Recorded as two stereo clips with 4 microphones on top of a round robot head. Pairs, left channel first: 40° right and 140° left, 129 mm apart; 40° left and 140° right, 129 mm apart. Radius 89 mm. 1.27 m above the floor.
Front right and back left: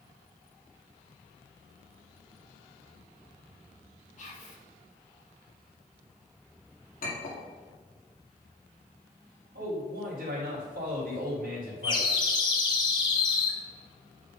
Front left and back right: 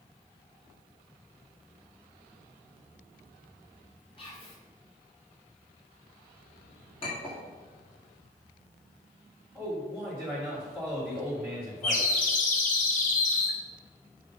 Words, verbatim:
Oh, why did I not follow the old man's advice?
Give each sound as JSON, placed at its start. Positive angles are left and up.
{"t": 4.2, "sound": "whispering", "azimuth_deg": -10, "distance_m": 2.5}
{"t": 7.0, "sound": "a clink", "azimuth_deg": -10, "distance_m": 2.5}
{"t": 9.6, "sound": "a man speaking", "azimuth_deg": 125, "distance_m": 2.0}
{"t": 11.8, "sound": "a bird", "azimuth_deg": 15, "distance_m": 0.7}